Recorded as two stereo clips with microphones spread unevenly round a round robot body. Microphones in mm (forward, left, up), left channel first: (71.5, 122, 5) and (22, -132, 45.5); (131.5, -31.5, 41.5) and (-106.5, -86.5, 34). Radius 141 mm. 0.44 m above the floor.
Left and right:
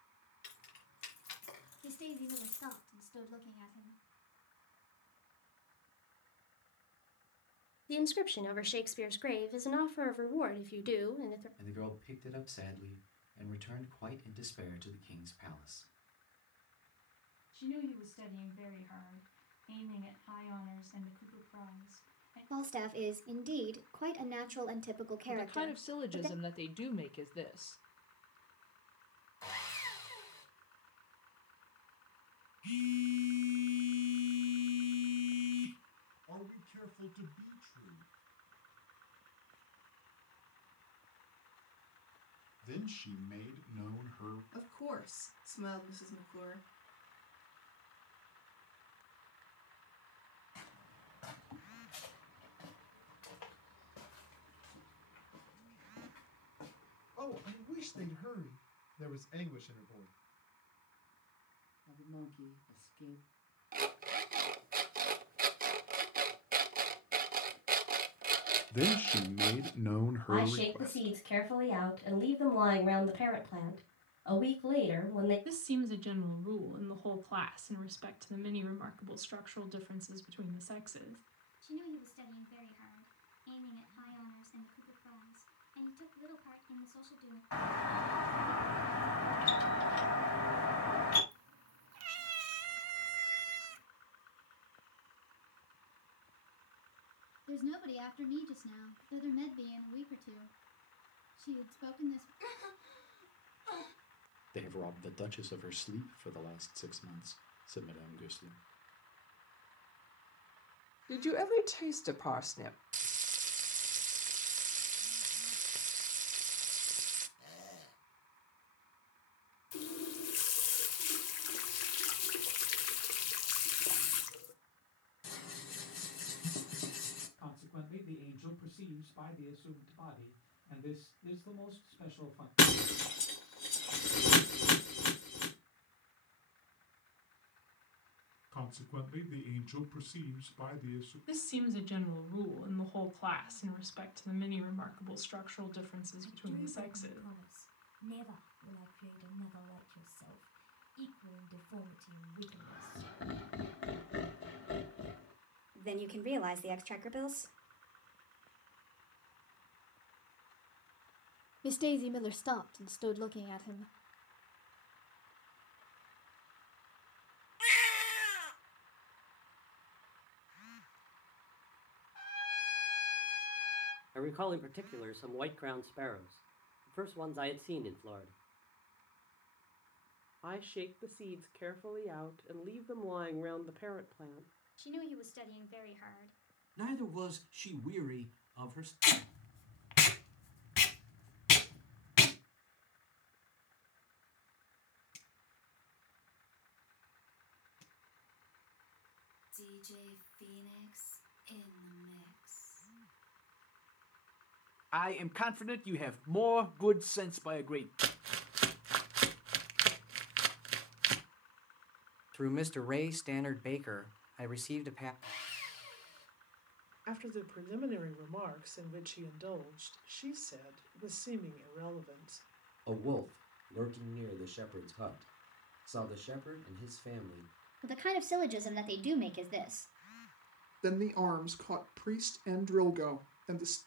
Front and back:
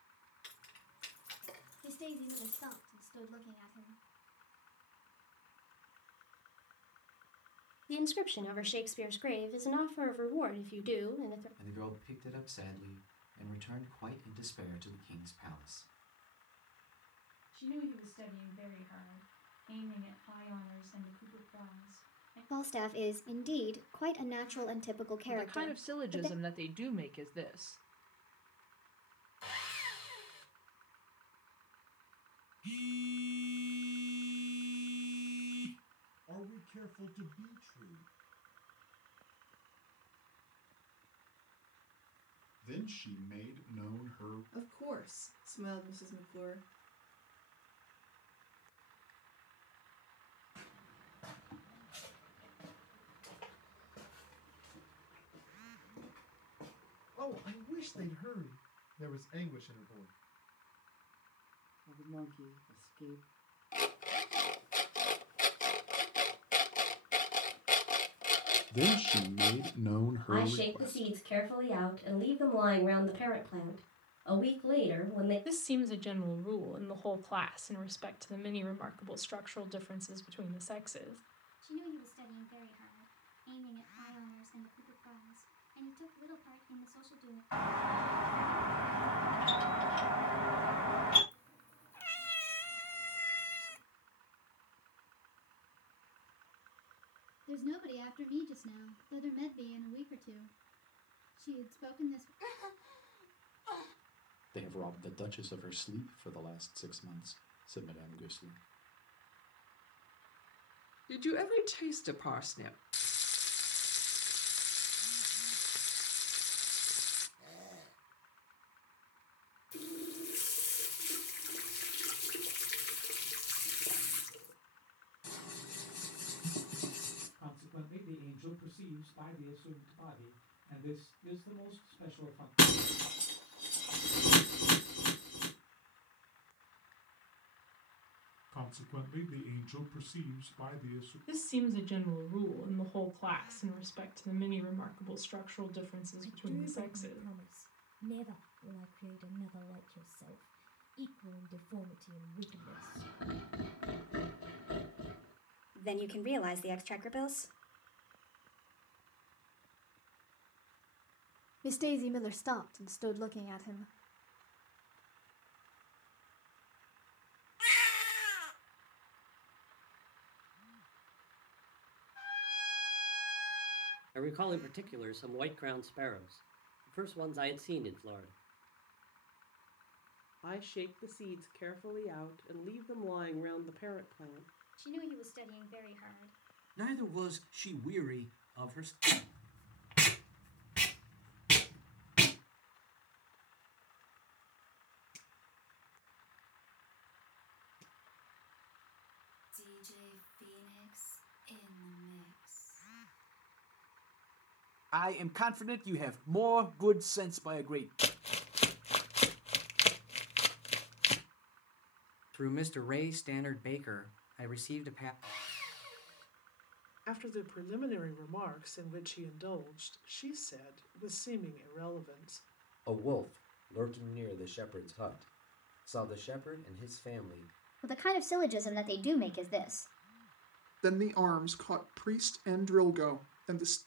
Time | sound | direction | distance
0.4 | keys jangling | 65° left | 5.5 m
1.8 | a woman speaking | 65° left | 3.5 m
7.9 | a woman speaking | 65° left | 1.1 m
11.6 | a man speaking | 45° left | 2.5 m
17.5 | a woman speaking | 65° left | 4 m
22.5 | a woman speaking | 40° right | 1.4 m
25.3 | a woman speaking | 115° left | 0.8 m
29.4 | sawing | 10° left | 2.5 m
32.6 | a phone buzzing | 85° left | 5 m
36.3 | a man speaking | 85° left | 4 m
42.6 | a man speaking | 75° left | 3.5 m
44.5 | a woman speaking | 65° left | 4 m
50.5 | footsteps | 110° left | 1.7 m
57.2 | a man speaking | 70° left | 7 m
61.9 | a woman speaking | 80° left | 7.5 m
63.7 | an alarm clock | 40° right | 0.9 m
68.7 | a man speaking | 40° left | 0.7 m
70.3 | a woman speaking | 65° left | 4 m
75.5 | a woman speaking | 80° right | 1.3 m
81.6 | a woman speaking | 50° left | 5 m
87.5 | a doorbell | 60° left | 5 m
91.3 | a cat meowing | 70° right | 0.6 m
97.5 | a woman speaking | 80° left | 7.5 m
102.4 | a gasp | 25° left | 1.6 m
104.5 | a man speaking | 75° left | 1.2 m
111.1 | a woman speaking | 15° left | 1.1 m
112.9 | frying | 35° right | 0.7 m
117.4 | a squeak | 90° left | 3.5 m
119.7 | a running tap | 65° left | 1.0 m
125.2 | scissors | 35° left | 1.6 m
127.4 | a man speaking | 70° left | 3.5 m
132.6 | breaking glass | 55° left | 4 m
138.5 | a man speaking | 55° left | 4 m
141.3 | a woman speaking | 75° left | 3 m
146.2 | a woman speaking | 75° left | 7.5 m
152.4 | laughter | 45° left | 2.5 m
155.8 | a woman speaking | 40° right | 1.5 m
161.6 | a woman speaking | 85° left | 0.8 m
167.6 | a baby crying | 30° left | 1.3 m
172.2 | a trumpet | 55° left | 4.5 m
174.2 | a man speaking | 165° left | 1.0 m
180.4 | a woman speaking | 5° right | 0.8 m
184.8 | a woman speaking | 65° left | 1.5 m
186.8 | a man speaking | 140° right | 1.4 m
189.0 | tape being pulled | 100° left | 1.5 m
195.1 | a finger snap | 75° left | 7 m
199.5 | a woman speaking | 50° left | 3 m
204.9 | a man speaking | 140° left | 0.7 m
208.0 | crumpling | 55° right | 0.8 m
212.3 | a man speaking | straight ahead | 0.9 m
215.2 | sawing | 40° left | 2.5 m
217.1 | a woman speaking | 40° right | 1.5 m
222.9 | a man speaking | 45° right | 1.8 m
227.8 | a woman speaking | 60° right | 1.2 m
230.8 | a woman speaking | 160° right | 1.0 m